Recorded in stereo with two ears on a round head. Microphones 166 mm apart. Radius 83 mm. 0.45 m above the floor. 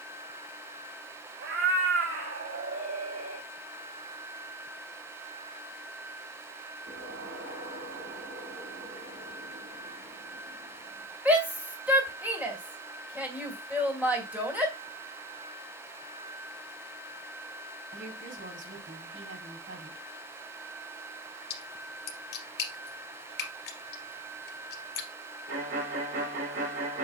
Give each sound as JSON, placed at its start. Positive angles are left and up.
{"t": 1.4, "sound": "a cat meowing", "side_deg": -70, "distance_m": 4.0}
{"t": 6.9, "sound": "an explosion", "side_deg": -75, "distance_m": 4.0}
{"t": 11.2, "sound": "a shout", "side_deg": -10, "distance_m": 2.0}
{"t": 17.9, "sound": "a woman speaking", "side_deg": -70, "distance_m": 4.5}
{"t": 21.5, "sound": "a splash", "side_deg": 60, "distance_m": 2.5}
{"t": 25.5, "sound": "a violin", "side_deg": -60, "distance_m": 3.0}